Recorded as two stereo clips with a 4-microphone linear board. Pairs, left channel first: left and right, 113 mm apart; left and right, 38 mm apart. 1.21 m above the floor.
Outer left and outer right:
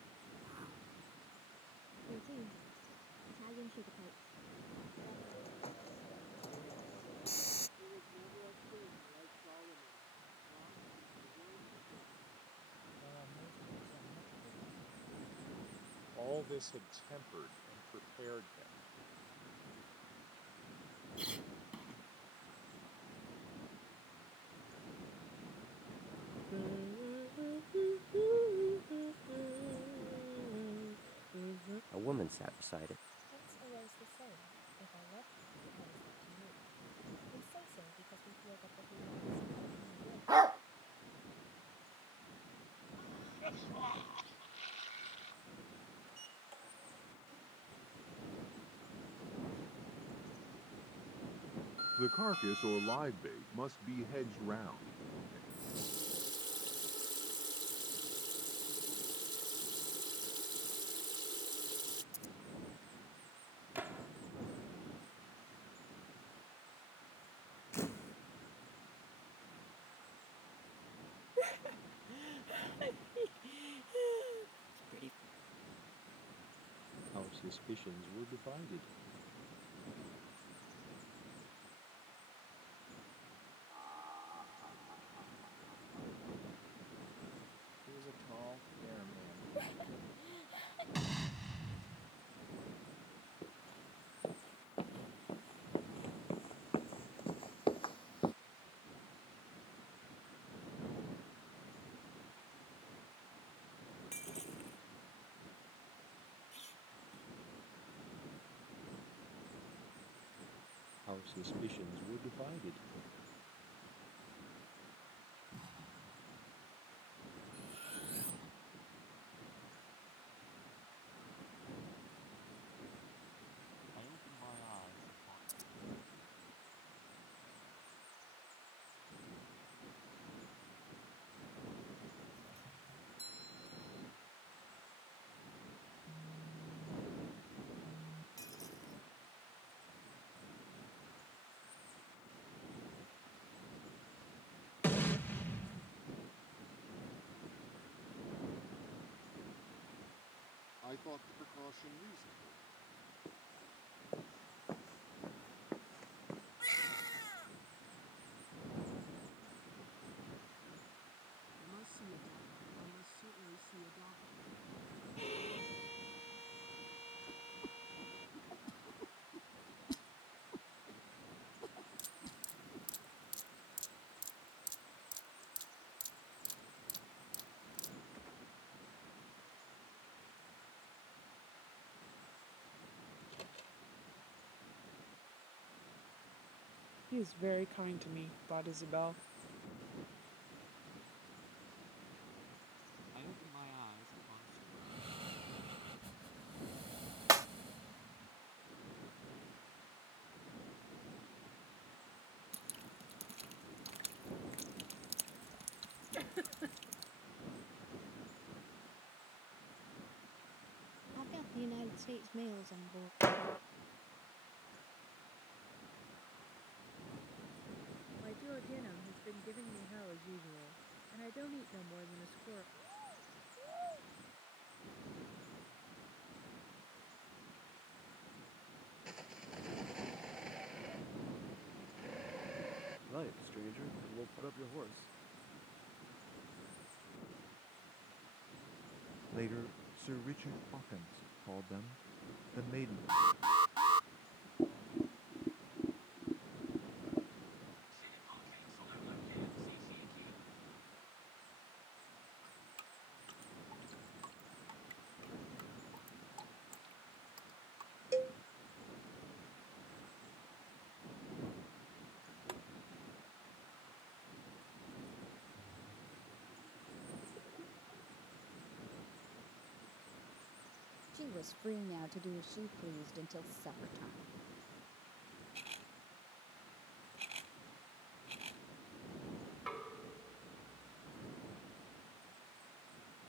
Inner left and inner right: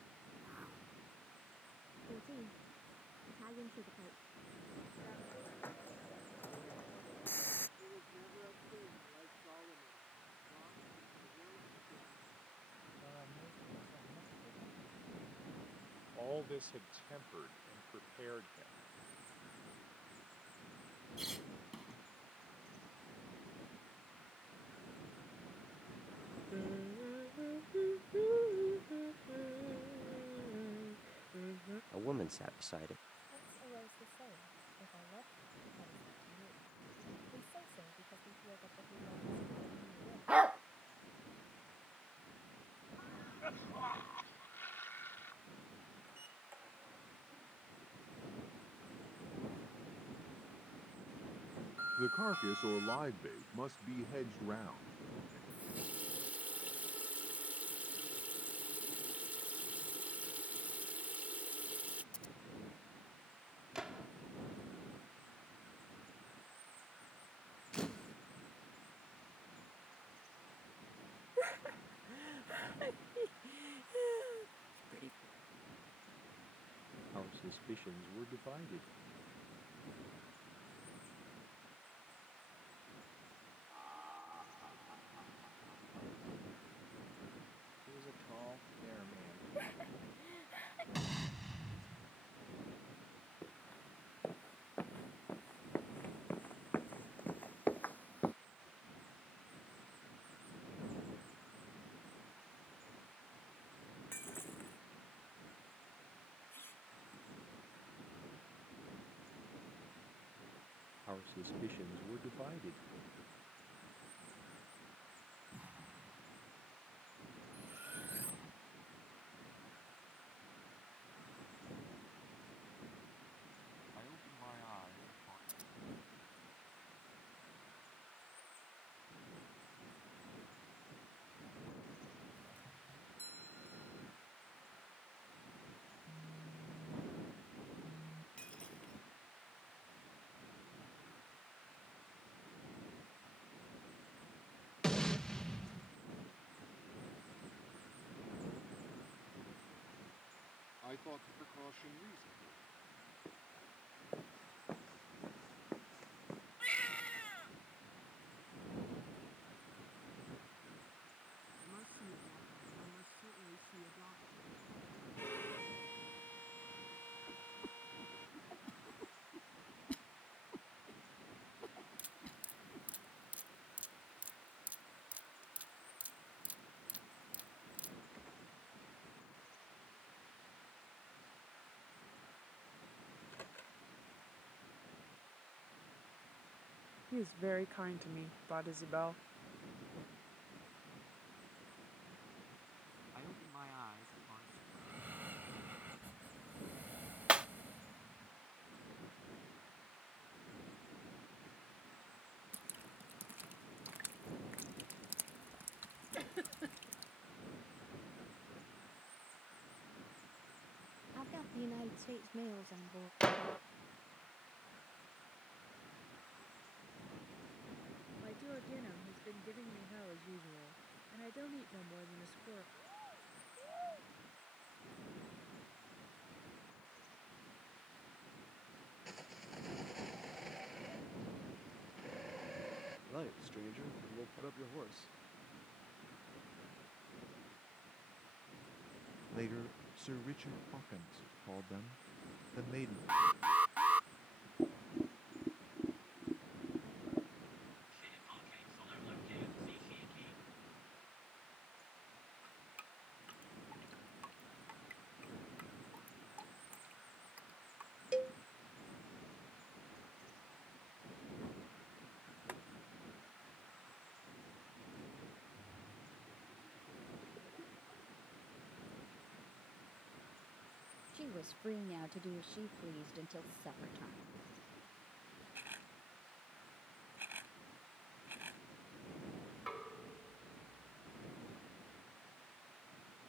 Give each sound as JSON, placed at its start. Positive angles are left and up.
{"t": 0.3, "sound": "a whoosh", "side_deg": -40}
{"t": 2.1, "sound": "a woman speaking", "side_deg": -70}
{"t": 5.0, "sound": "a hiss", "side_deg": 60}
{"t": 7.8, "sound": "a woman speaking", "side_deg": -75}
{"t": 13.0, "sound": "a man speaking", "side_deg": 80}
{"t": 16.1, "sound": "a man speaking", "side_deg": -40}
{"t": 21.2, "sound": "a squeak", "side_deg": -10}
{"t": 26.5, "sound": "singing", "side_deg": -55}
{"t": 31.9, "sound": "a man speaking", "side_deg": -15}
{"t": 33.3, "sound": "a woman speaking", "side_deg": 60}
{"t": 40.3, "sound": "a dog barking", "side_deg": -35}
{"t": 43.0, "sound": "a cough", "side_deg": 85}
{"t": 46.1, "sound": "a sliding door", "side_deg": -65}
{"t": 52.0, "sound": "a man speaking", "side_deg": -5}
{"t": 55.5, "sound": "a running tap", "side_deg": -45}
{"t": 62.1, "sound": "scissors", "side_deg": 30}
{"t": 63.8, "sound": "a gunshot", "side_deg": -15}
{"t": 67.7, "sound": "a camera shutter", "side_deg": 20}
{"t": 71.4, "sound": "laughter", "side_deg": -80}
{"t": 77.1, "sound": "a man speaking", "side_deg": -60}
{"t": 83.7, "sound": "laughter", "side_deg": -35}
{"t": 87.9, "sound": "a man speaking", "side_deg": -35}
{"t": 89.5, "sound": "laughter", "side_deg": 50}
{"t": 91.0, "sound": "an explosion", "side_deg": 0}
{"t": 93.4, "sound": "footsteps", "side_deg": 60}
{"t": 104.1, "sound": "breaking glass", "side_deg": 85}
{"t": 106.5, "sound": "a squeak", "side_deg": 80}
{"t": 111.1, "sound": "a man speaking", "side_deg": -70}
{"t": 115.5, "sound": "an explosion", "side_deg": -45}
{"t": 117.5, "sound": "cutlery clinking", "side_deg": -60}
{"t": 124.0, "sound": "a man speaking", "side_deg": 70}
{"t": 125.5, "sound": "scissors", "side_deg": -30}
{"t": 132.3, "sound": "a doorbell", "side_deg": -65}
{"t": 135.9, "sound": "a phone buzzing", "side_deg": 0}
{"t": 138.4, "sound": "breaking glass", "side_deg": 30}
{"t": 144.8, "sound": "an explosion", "side_deg": 20}
{"t": 150.8, "sound": "a man speaking", "side_deg": 40}
{"t": 153.2, "sound": "footsteps", "side_deg": 55}
{"t": 156.6, "sound": "a baby crying", "side_deg": 35}
{"t": 161.6, "sound": "a woman speaking", "side_deg": -45}
{"t": 165.2, "sound": "a violin", "side_deg": 70}
{"t": 167.3, "sound": "a whoosh", "side_deg": 40}
{"t": 172.0, "sound": "dripping", "side_deg": -45}
{"t": 178.1, "sound": "a gunshot", "side_deg": -25}
{"t": 183.1, "sound": "a microwave", "side_deg": 80}
{"t": 187.1, "sound": "a woman speaking", "side_deg": -85}
{"t": 193.1, "sound": "a man speaking", "side_deg": -90}
{"t": 194.7, "sound": "breathing", "side_deg": -60}
{"t": 197.3, "sound": "breaking glass", "side_deg": -30}
{"t": 202.5, "sound": "dripping", "side_deg": -65}
{"t": 206.1, "sound": "a giggle", "side_deg": -15}
{"t": 211.2, "sound": "a woman speaking", "side_deg": -80}
{"t": 213.2, "sound": "a gunshot", "side_deg": 20}
{"t": 218.2, "sound": "a woman speaking", "side_deg": 10}
{"t": 222.7, "sound": "a bird", "side_deg": -25}
{"t": 229.1, "sound": "sawing", "side_deg": -5}
{"t": 233.1, "sound": "a man speaking", "side_deg": -20}
{"t": 239.3, "sound": "a man speaking", "side_deg": -20}
{"t": 243.1, "sound": "an alarm", "side_deg": -45}
{"t": 244.6, "sound": "tapping", "side_deg": 25}
{"t": 247.9, "sound": "whispering", "side_deg": -35}
{"t": 252.4, "sound": "dripping", "side_deg": -50}
{"t": 258.1, "sound": "a cowbell", "side_deg": -25}
{"t": 262.5, "sound": "boiling", "side_deg": -55}
{"t": 265.6, "sound": "a splash", "side_deg": -35}
{"t": 271.1, "sound": "a woman speaking", "side_deg": -30}
{"t": 275.6, "sound": "a camera shutter", "side_deg": -70}
{"t": 279.6, "sound": "knocking", "side_deg": 5}